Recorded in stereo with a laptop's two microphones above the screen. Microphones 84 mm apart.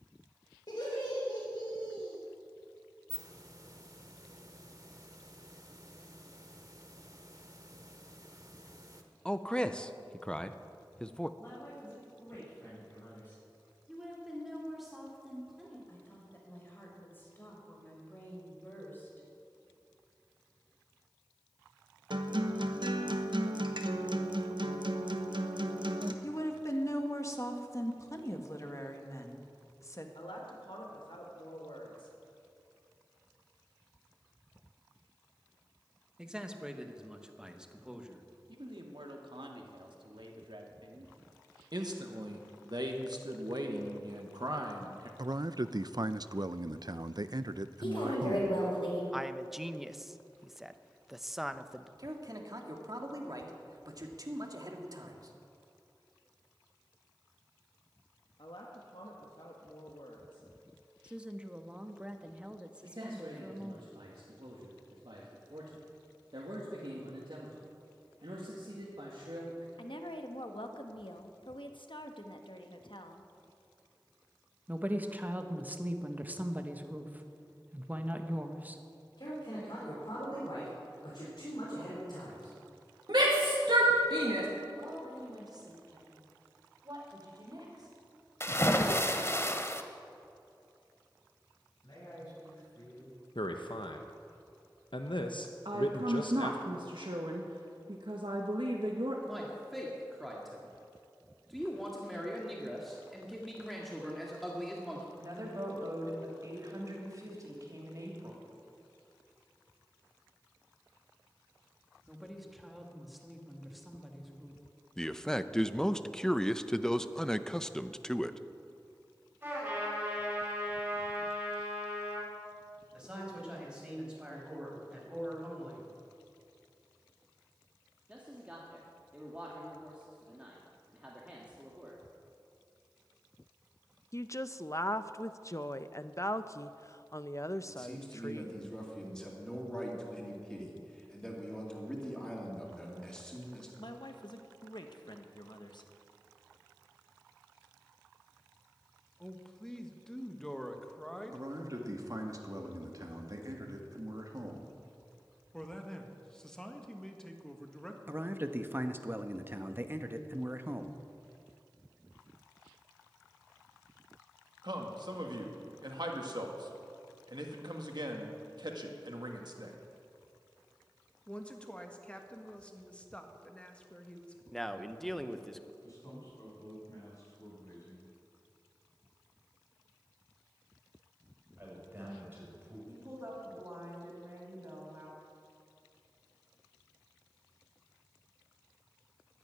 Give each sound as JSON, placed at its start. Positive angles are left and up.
{"t": 0.7, "sound": "laughter", "side_deg": 50, "distance_m": 4.0}
{"t": 3.1, "sound": "a hiss", "side_deg": -45, "distance_m": 1.1}
{"t": 9.2, "sound": "a man speaking", "side_deg": 10, "distance_m": 0.6}
{"t": 11.4, "sound": "a man speaking", "side_deg": 25, "distance_m": 6.5}
{"t": 13.9, "sound": "a woman speaking", "side_deg": 0, "distance_m": 3.0}
{"t": 15.9, "sound": "a woman speaking", "side_deg": 25, "distance_m": 5.0}
{"t": 22.1, "sound": "a guitar", "side_deg": -65, "distance_m": 1.0}
{"t": 26.2, "sound": "a woman speaking", "side_deg": 40, "distance_m": 1.7}
{"t": 30.1, "sound": "a woman speaking", "side_deg": 85, "distance_m": 3.0}
{"t": 36.2, "sound": "a man speaking", "side_deg": -10, "distance_m": 1.0}
{"t": 38.5, "sound": "a man speaking", "side_deg": -75, "distance_m": 2.0}
{"t": 41.7, "sound": "a man speaking", "side_deg": -55, "distance_m": 1.1}
{"t": 45.2, "sound": "a man speaking", "side_deg": -50, "distance_m": 0.5}
{"t": 47.8, "sound": "a woman speaking", "side_deg": 85, "distance_m": 4.5}
{"t": 49.1, "sound": "a man speaking", "side_deg": -5, "distance_m": 0.8}
{"t": 52.0, "sound": "a man speaking", "side_deg": -45, "distance_m": 1.9}
{"t": 58.4, "sound": "a woman speaking", "side_deg": 80, "distance_m": 1.5}
{"t": 61.0, "sound": "a woman speaking", "side_deg": -10, "distance_m": 1.3}
{"t": 62.8, "sound": "a man speaking", "side_deg": -70, "distance_m": 2.0}
{"t": 69.8, "sound": "a woman speaking", "side_deg": 80, "distance_m": 1.3}
{"t": 74.7, "sound": "a woman speaking", "side_deg": -20, "distance_m": 1.4}
{"t": 79.2, "sound": "a man speaking", "side_deg": 55, "distance_m": 4.5}
{"t": 83.1, "sound": "a shout", "side_deg": -70, "distance_m": 2.0}
{"t": 84.8, "sound": "a woman speaking", "side_deg": -50, "distance_m": 4.5}
{"t": 88.4, "sound": "a splash", "side_deg": 35, "distance_m": 1.2}
{"t": 91.8, "sound": "a man speaking", "side_deg": 45, "distance_m": 6.5}
{"t": 93.3, "sound": "a man speaking", "side_deg": 70, "distance_m": 0.8}
{"t": 95.7, "sound": "a woman speaking", "side_deg": -70, "distance_m": 1.3}
{"t": 99.2, "sound": "a man speaking", "side_deg": 0, "distance_m": 2.0}
{"t": 105.2, "sound": "a woman speaking", "side_deg": -45, "distance_m": 3.0}
{"t": 112.1, "sound": "a woman speaking", "side_deg": 0, "distance_m": 1.4}
{"t": 115.0, "sound": "a man speaking", "side_deg": 5, "distance_m": 0.7}
{"t": 119.4, "sound": "a trumpet", "side_deg": -20, "distance_m": 7.0}
{"t": 122.9, "sound": "a man speaking", "side_deg": -10, "distance_m": 5.5}
{"t": 128.1, "sound": "a man speaking", "side_deg": -15, "distance_m": 2.0}
{"t": 134.1, "sound": "a woman speaking", "side_deg": 40, "distance_m": 0.7}
{"t": 137.7, "sound": "a man speaking", "side_deg": 10, "distance_m": 2.0}
{"t": 143.8, "sound": "a man speaking", "side_deg": 60, "distance_m": 1.4}
{"t": 149.2, "sound": "a man speaking", "side_deg": 5, "distance_m": 0.9}
{"t": 151.3, "sound": "a man speaking", "side_deg": -45, "distance_m": 2.0}
{"t": 155.5, "sound": "a man speaking", "side_deg": 10, "distance_m": 1.8}
{"t": 158.1, "sound": "a man speaking", "side_deg": -25, "distance_m": 1.1}
{"t": 164.6, "sound": "a man speaking", "side_deg": -60, "distance_m": 1.6}
{"t": 171.3, "sound": "a woman speaking", "side_deg": 15, "distance_m": 1.6}
{"t": 174.5, "sound": "a man speaking", "side_deg": 5, "distance_m": 0.7}
{"t": 175.8, "sound": "a man speaking", "side_deg": 40, "distance_m": 7.0}
{"t": 181.6, "sound": "a man speaking", "side_deg": -25, "distance_m": 7.0}
{"t": 182.9, "sound": "a woman speaking", "side_deg": -35, "distance_m": 2.5}